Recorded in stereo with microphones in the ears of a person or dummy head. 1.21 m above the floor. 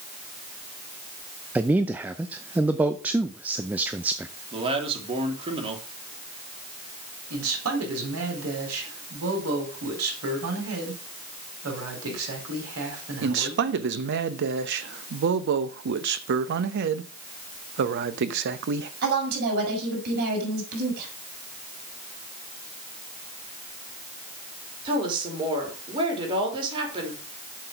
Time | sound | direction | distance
1.6 | a man speaking | 5° right (ahead or behind) | 0.6 m
4.5 | a man speaking | 30° right (ahead or behind) | 3 m
7.3 | a man speaking | 85° right | 4 m
13.2 | a man speaking | 65° right (ahead or behind) | 0.9 m
19.0 | a woman speaking | 55° right (ahead or behind) | 6 m
24.9 | a woman speaking | 25° right (ahead or behind) | 4.5 m